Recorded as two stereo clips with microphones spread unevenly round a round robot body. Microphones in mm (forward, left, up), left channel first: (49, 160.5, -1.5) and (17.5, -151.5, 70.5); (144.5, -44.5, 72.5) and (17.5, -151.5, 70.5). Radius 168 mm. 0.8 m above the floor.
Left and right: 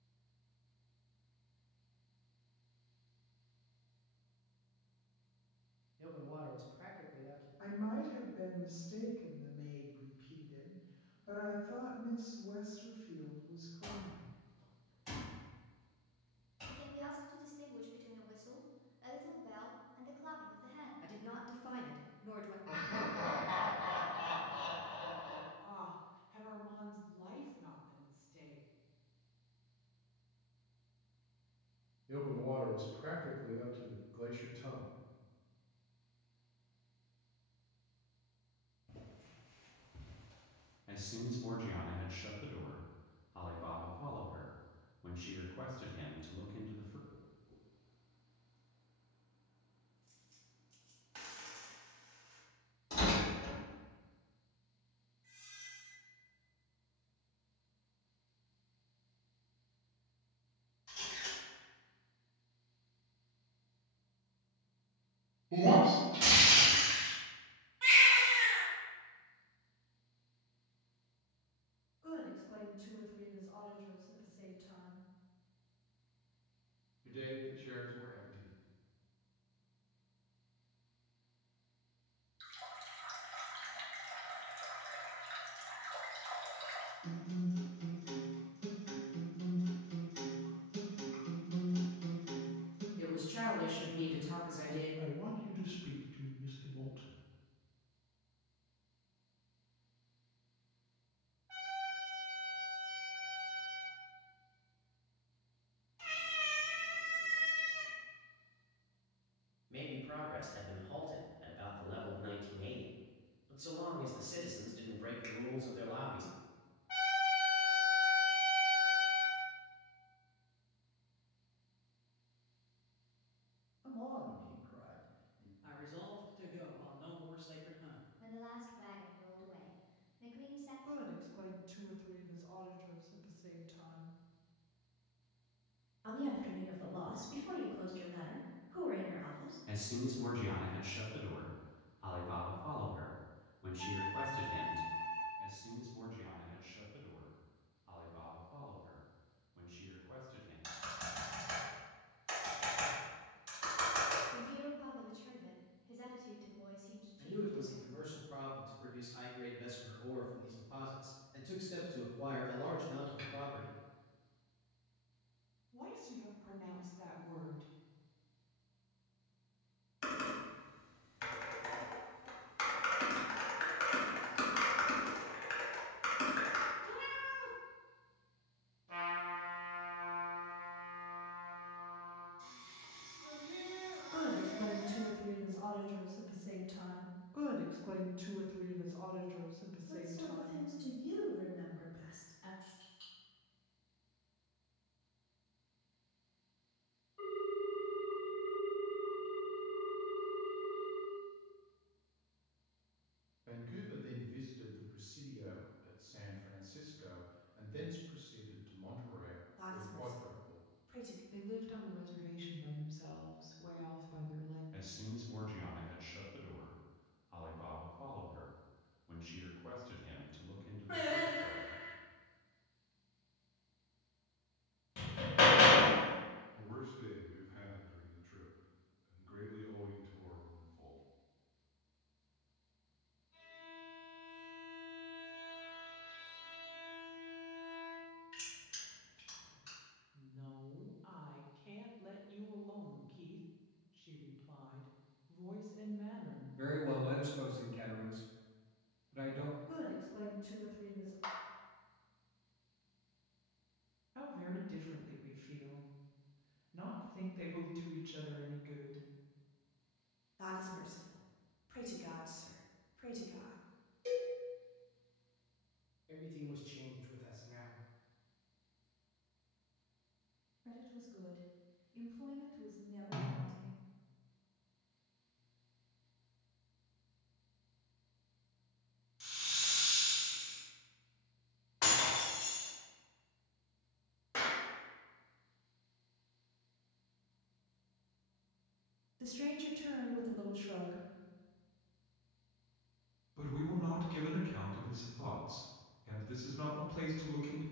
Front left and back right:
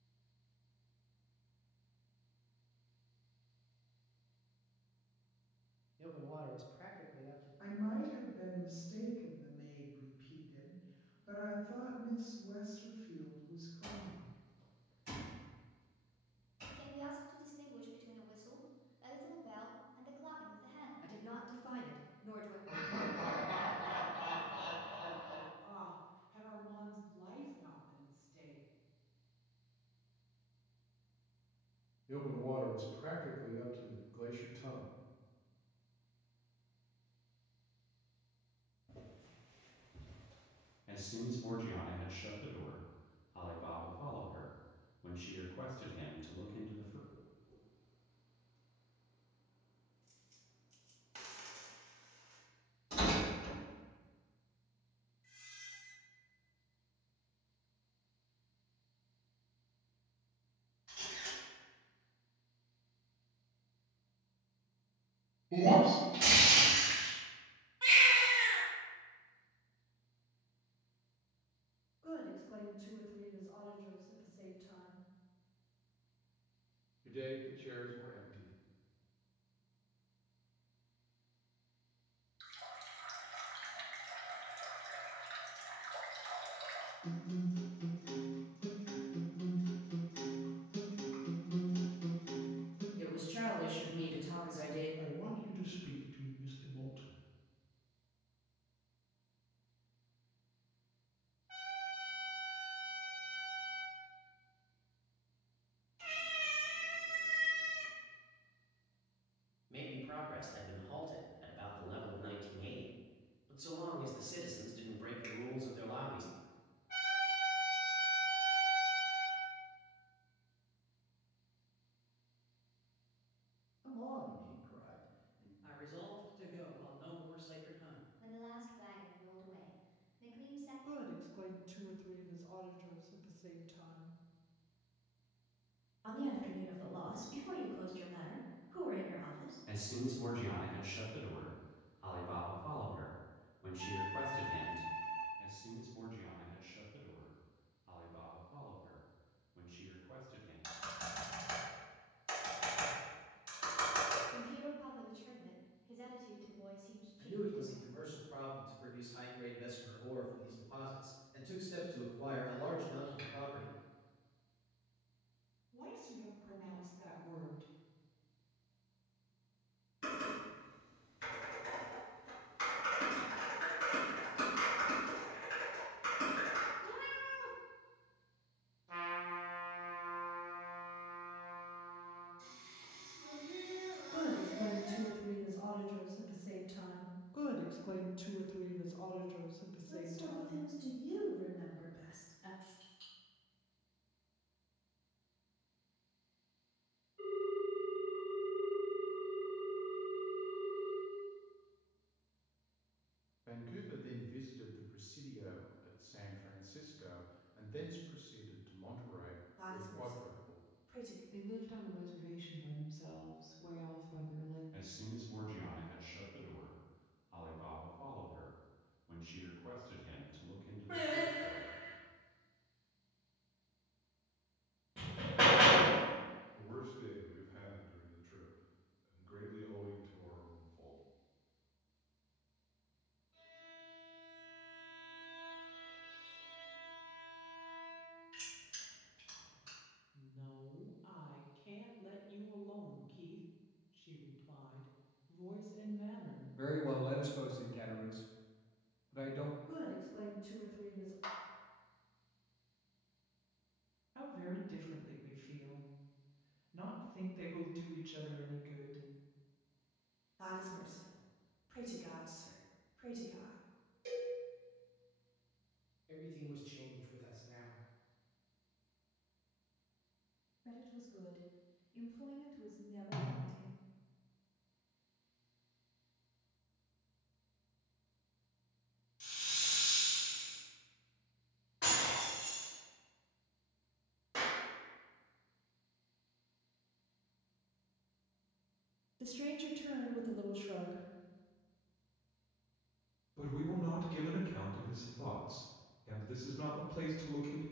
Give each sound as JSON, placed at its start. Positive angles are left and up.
{"t": 6.0, "sound": "a man speaking", "azimuth_deg": -100, "distance_m": 0.7}
{"t": 7.6, "sound": "a woman speaking", "azimuth_deg": 135, "distance_m": 1.7}
{"t": 13.8, "sound": "an alarm clock", "azimuth_deg": 175, "distance_m": 1.4}
{"t": 16.7, "sound": "a woman speaking", "azimuth_deg": -150, "distance_m": 0.7}
{"t": 21.0, "sound": "a woman speaking", "azimuth_deg": 60, "distance_m": 0.5}
{"t": 22.7, "sound": "laughter", "azimuth_deg": 100, "distance_m": 1.1}
{"t": 25.6, "sound": "a woman speaking", "azimuth_deg": 135, "distance_m": 1.9}
{"t": 32.1, "sound": "a man speaking", "azimuth_deg": -10, "distance_m": 0.9}
{"t": 38.9, "sound": "footsteps", "azimuth_deg": 20, "distance_m": 0.8}
{"t": 40.9, "sound": "a man speaking", "azimuth_deg": 35, "distance_m": 0.5}
{"t": 47.1, "sound": "a dropped coin", "azimuth_deg": -90, "distance_m": 1.0}
{"t": 52.9, "sound": "tearing paper", "azimuth_deg": 160, "distance_m": 1.6}
{"t": 55.2, "sound": "a squeak", "azimuth_deg": -45, "distance_m": 1.1}
{"t": 60.9, "sound": "a camera shutter", "azimuth_deg": 135, "distance_m": 1.8}
{"t": 65.5, "sound": "breaking glass", "azimuth_deg": -120, "distance_m": 0.6}
{"t": 67.8, "sound": "a baby crying", "azimuth_deg": -75, "distance_m": 1.0}
{"t": 72.0, "sound": "a woman speaking", "azimuth_deg": 130, "distance_m": 1.7}
{"t": 77.0, "sound": "a man speaking", "azimuth_deg": 175, "distance_m": 1.6}
{"t": 82.4, "sound": "a running tap", "azimuth_deg": -120, "distance_m": 0.6}
{"t": 87.0, "sound": "a guitar", "azimuth_deg": -35, "distance_m": 0.9}
{"t": 93.0, "sound": "a woman speaking", "azimuth_deg": 160, "distance_m": 1.4}
{"t": 95.0, "sound": "a man speaking", "azimuth_deg": 0, "distance_m": 1.5}
{"t": 101.5, "sound": "a trumpet", "azimuth_deg": -95, "distance_m": 1.0}
{"t": 106.0, "sound": "a cat meowing", "azimuth_deg": 170, "distance_m": 1.8}
{"t": 109.7, "sound": "a man speaking", "azimuth_deg": -140, "distance_m": 1.0}
{"t": 115.2, "sound": "a finger snap", "azimuth_deg": 15, "distance_m": 0.9}
{"t": 116.9, "sound": "a trumpet", "azimuth_deg": 100, "distance_m": 1.1}
{"t": 123.8, "sound": "a man speaking", "azimuth_deg": 35, "distance_m": 0.8}
{"t": 125.6, "sound": "a man speaking", "azimuth_deg": 130, "distance_m": 1.2}
{"t": 128.2, "sound": "a woman speaking", "azimuth_deg": 165, "distance_m": 1.2}
{"t": 130.8, "sound": "a woman speaking", "azimuth_deg": -100, "distance_m": 0.6}
{"t": 136.0, "sound": "a woman speaking", "azimuth_deg": -160, "distance_m": 1.1}
{"t": 139.7, "sound": "a man speaking", "azimuth_deg": 125, "distance_m": 1.2}
{"t": 143.8, "sound": "a flute", "azimuth_deg": -90, "distance_m": 0.6}
{"t": 145.4, "sound": "a man speaking", "azimuth_deg": -130, "distance_m": 0.6}
{"t": 150.6, "sound": "typing on a keyboard", "azimuth_deg": -85, "distance_m": 1.4}
{"t": 154.3, "sound": "a woman speaking", "azimuth_deg": 145, "distance_m": 0.7}
{"t": 157.2, "sound": "a man speaking", "azimuth_deg": 175, "distance_m": 1.1}
{"t": 163.2, "sound": "a snare drum", "azimuth_deg": -125, "distance_m": 0.6}
{"t": 165.7, "sound": "a woman speaking", "azimuth_deg": 165, "distance_m": 1.3}
{"t": 170.0, "sound": "typing on a keyboard", "azimuth_deg": 80, "distance_m": 0.8}
{"t": 176.8, "sound": "a cat meowing", "azimuth_deg": 145, "distance_m": 1.7}
{"t": 178.9, "sound": "a trumpet", "azimuth_deg": -155, "distance_m": 0.9}
{"t": 182.4, "sound": "singing", "azimuth_deg": -110, "distance_m": 0.6}
{"t": 184.1, "sound": "a woman speaking", "azimuth_deg": 15, "distance_m": 0.9}
{"t": 187.3, "sound": "a woman speaking", "azimuth_deg": 10, "distance_m": 0.5}
{"t": 189.9, "sound": "a woman speaking", "azimuth_deg": 100, "distance_m": 1.1}
{"t": 192.6, "sound": "keys jangling", "azimuth_deg": 175, "distance_m": 1.1}
{"t": 197.2, "sound": "a ringtone", "azimuth_deg": 165, "distance_m": 1.5}
{"t": 203.5, "sound": "a man speaking", "azimuth_deg": -30, "distance_m": 0.8}
{"t": 209.6, "sound": "a woman speaking", "azimuth_deg": 140, "distance_m": 1.3}
{"t": 211.3, "sound": "a woman speaking", "azimuth_deg": 60, "distance_m": 0.7}
{"t": 214.7, "sound": "a man speaking", "azimuth_deg": 165, "distance_m": 0.7}
{"t": 220.9, "sound": "singing", "azimuth_deg": 140, "distance_m": 1.9}
{"t": 225.0, "sound": "hammering", "azimuth_deg": 130, "distance_m": 0.6}
{"t": 226.6, "sound": "a man speaking", "azimuth_deg": -75, "distance_m": 1.3}
{"t": 233.3, "sound": "a violin", "azimuth_deg": 135, "distance_m": 1.6}
{"t": 238.3, "sound": "crushing", "azimuth_deg": 155, "distance_m": 1.9}
{"t": 240.1, "sound": "a woman speaking", "azimuth_deg": 10, "distance_m": 0.7}
{"t": 246.6, "sound": "a man speaking", "azimuth_deg": -25, "distance_m": 0.8}
{"t": 249.7, "sound": "a woman speaking", "azimuth_deg": 135, "distance_m": 0.7}
{"t": 251.2, "sound": "a clap", "azimuth_deg": 30, "distance_m": 0.7}
{"t": 254.2, "sound": "a woman speaking", "azimuth_deg": -165, "distance_m": 0.7}
{"t": 260.4, "sound": "a woman speaking", "azimuth_deg": 125, "distance_m": 0.7}
{"t": 264.1, "sound": "a cowbell", "azimuth_deg": -170, "distance_m": 1.0}
{"t": 266.1, "sound": "a man speaking", "azimuth_deg": 125, "distance_m": 1.2}
{"t": 270.6, "sound": "a woman speaking", "azimuth_deg": -5, "distance_m": 1.4}
{"t": 273.1, "sound": "a snare drum", "azimuth_deg": 5, "distance_m": 0.6}
{"t": 279.2, "sound": "a hiss", "azimuth_deg": 0, "distance_m": 0.8}
{"t": 281.8, "sound": "breaking glass", "azimuth_deg": 60, "distance_m": 0.6}
{"t": 284.3, "sound": "a clap", "azimuth_deg": 155, "distance_m": 0.5}
{"t": 289.2, "sound": "a woman speaking", "azimuth_deg": -95, "distance_m": 0.7}
{"t": 293.4, "sound": "a man speaking", "azimuth_deg": 115, "distance_m": 1.4}